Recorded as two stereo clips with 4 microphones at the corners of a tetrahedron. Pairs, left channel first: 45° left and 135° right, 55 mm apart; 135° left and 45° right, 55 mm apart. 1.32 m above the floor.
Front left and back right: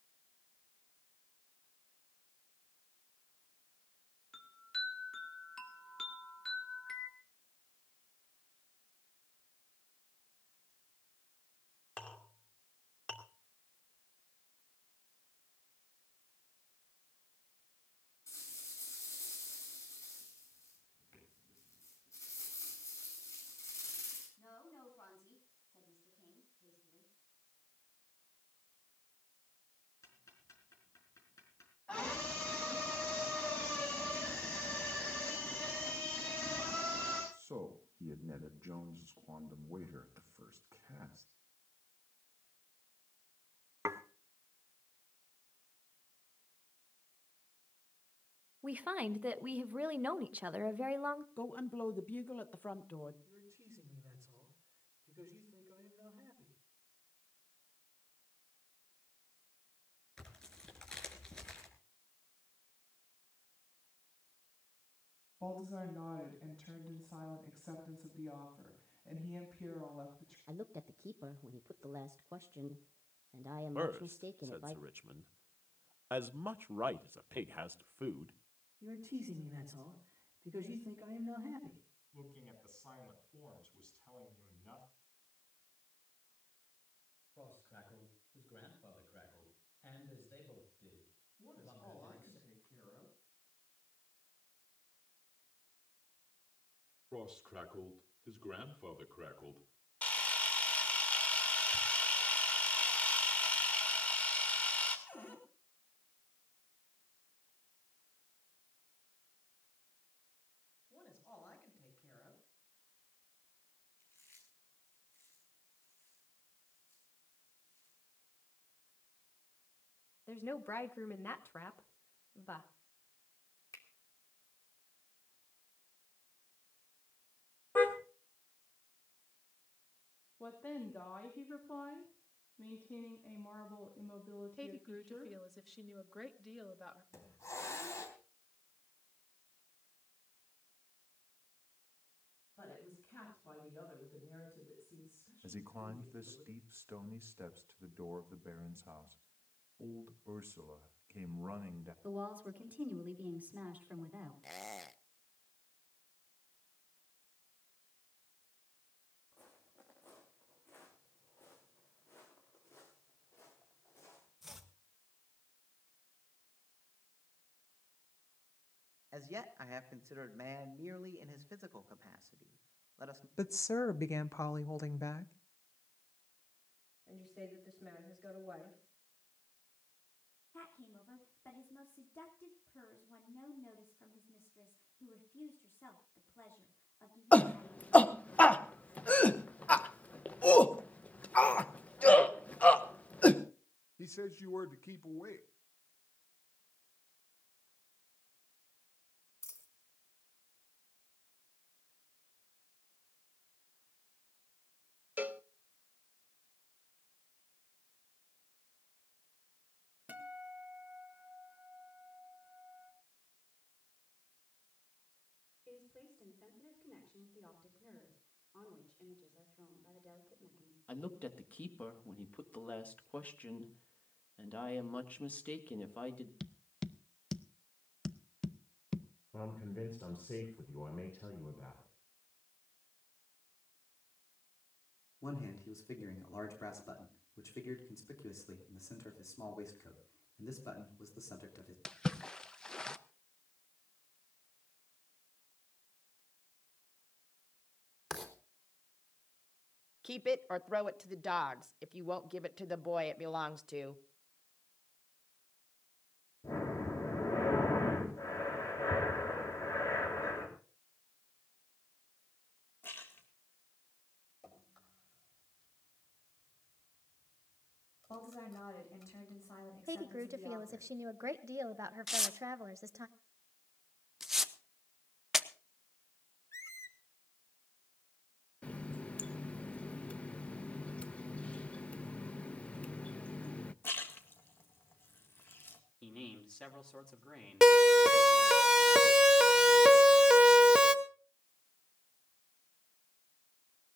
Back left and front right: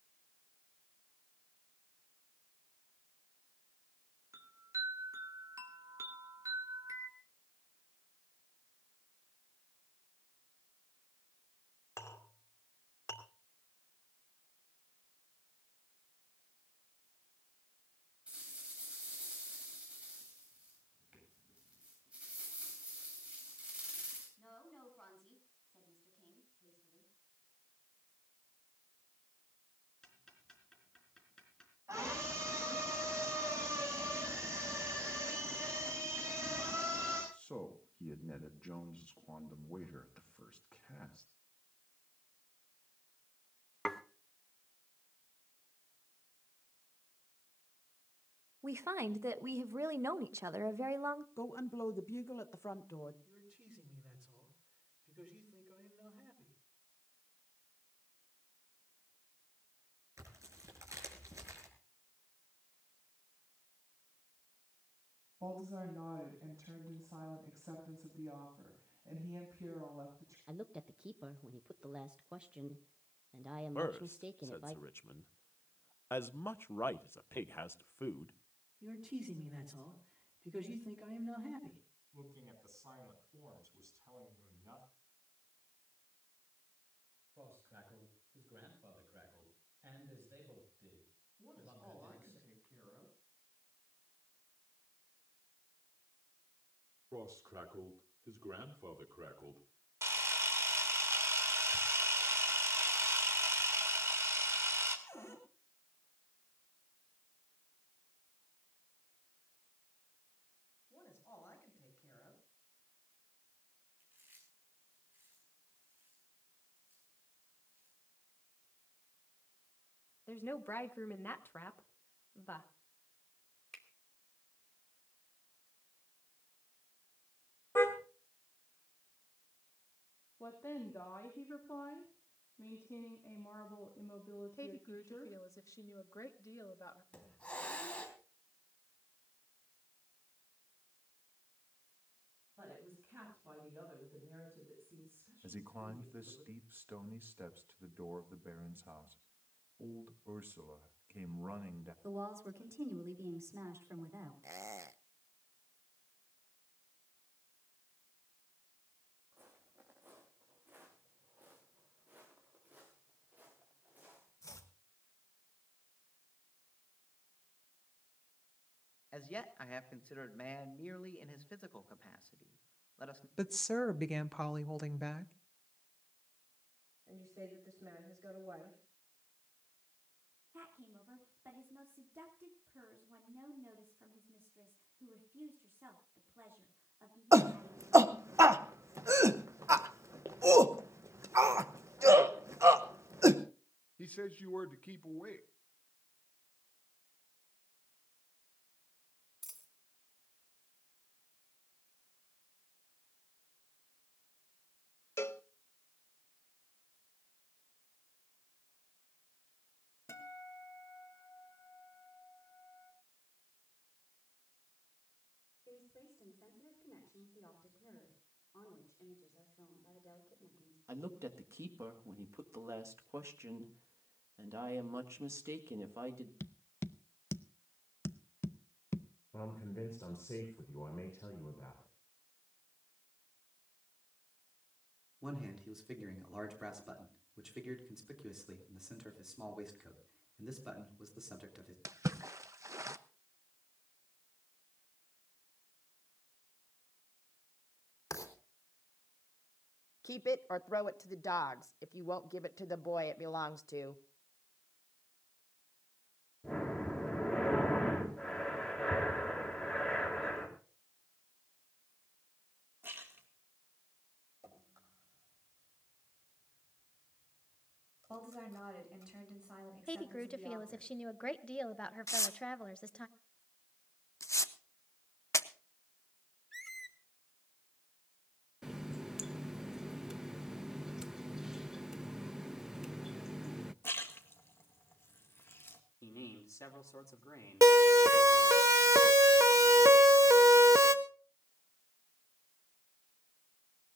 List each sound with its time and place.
4.3 s a chime: 35° right, 2 m
12.0 s a clink: 115° left, 2.5 m
18.3 s a rattle: 25° left, 9 m
24.4 s a woman speaking: 55° left, 9 m
30.0 s ticking: 60° left, 4 m
31.9 s a scream: 25° right, 8.5 m
37.3 s a man speaking: 145° right, 1.5 m
43.9 s dishes clattering: 145° right, 0.9 m
48.6 s a woman speaking: 75° right, 0.9 m
51.4 s a woman speaking: 105° left, 1.1 m
53.2 s a man speaking: 95° right, 4 m
60.2 s tearing paper: 30° right, 4.5 m
65.4 s a woman speaking: 30° right, 7.5 m
70.5 s a woman speaking: 115° right, 0.8 m
73.8 s a man speaking: straight behind, 0.7 m
78.8 s a man speaking: 125° right, 3 m
82.1 s a man speaking: 25° right, 10 m
87.4 s a man speaking: 5° right, 7 m
91.4 s a man speaking: 20° left, 8.5 m
97.1 s a man speaking: 55° right, 3 m
100.0 s a camera shutter: 15° right, 2.5 m
105.1 s a cupboard door: 100° left, 4 m
110.9 s a man speaking: 90° left, 9 m
114.0 s chewing: 5° left, 8.5 m
120.3 s a woman speaking: 90° left, 1.4 m
123.7 s a finger snap: 55° left, 2.5 m
127.8 s a car horn: 95° left, 2.5 m
130.4 s a woman speaking: 100° left, 3 m
134.6 s a woman speaking: 135° left, 1.8 m
137.1 s a hiss: 65° left, 3.5 m
142.6 s a woman speaking: straight ahead, 10 m
145.4 s a man speaking: 95° right, 1.7 m
152.0 s a woman speaking: 75° right, 3.5 m
154.4 s a squeak: 45° right, 0.6 m
159.3 s footsteps: straight ahead, 5 m; by 164.3 s 15° left, 7.5 m
164.4 s chopping: 140° left, 1.4 m
169.1 s a man speaking: 160° right, 1.5 m
173.4 s a woman speaking: 50° left, 0.9 m
177.1 s a woman speaking: 50° right, 4.5 m
180.5 s a woman speaking: straight ahead, 3 m
187.3 s a shout: 15° right, 1.0 m
194.0 s a man speaking: 70° left, 0.9 m
199.4 s a dropped coin: 40° left, 2.5 m
205.2 s a cowbell: 170° left, 0.7 m
210.1 s a guitar: 165° left, 1.5 m
215.7 s a woman speaking: 115° left, 4.5 m
220.9 s a woman speaking: 15° right, 1.8 m
226.4 s tapping: 120° left, 0.6 m
229.3 s a man speaking: 100° left, 3.5 m
235.2 s a man speaking: 35° left, 3 m
241.8 s a splash: 30° right, 0.8 m
248.1 s writing: 130° left, 3.5 m
250.0 s a woman speaking: 145° left, 0.7 m
256.4 s breathing: 60° left, 4 m
262.8 s a splash: straight ahead, 2.5 m
264.4 s dripping: 40° right, 4 m
268.1 s a woman speaking: 30° left, 7.5 m
269.9 s a woman speaking: 155° right, 1.0 m
272.1 s tearing paper: 145° left, 0.8 m
276.5 s a squeak: 45° left, 1.3 m
278.6 s a running tap: 20° left, 0.5 m
283.8 s a splash: 90° left, 1.7 m
286.0 s a man speaking: 120° left, 3 m
287.6 s a siren: 55° right, 3 m; by 290.9 s 65° right, 0.9 m